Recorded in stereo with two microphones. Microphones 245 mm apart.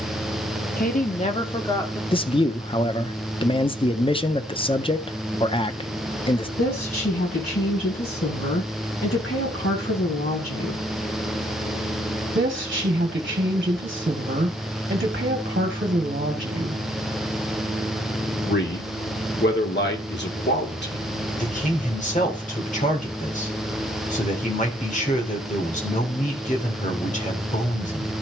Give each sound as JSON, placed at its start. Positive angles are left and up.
{"t": 0.8, "sound": "a woman speaking", "side_deg": 40, "distance_m": 1.0}
{"t": 2.1, "sound": "a man speaking", "side_deg": 20, "distance_m": 0.6}
{"t": 6.6, "sound": "a woman speaking", "side_deg": 60, "distance_m": 4.5}
{"t": 12.3, "sound": "a woman speaking", "side_deg": -40, "distance_m": 2.0}
{"t": 18.4, "sound": "a man speaking", "side_deg": 45, "distance_m": 2.0}
{"t": 21.4, "sound": "a man speaking", "side_deg": 30, "distance_m": 2.5}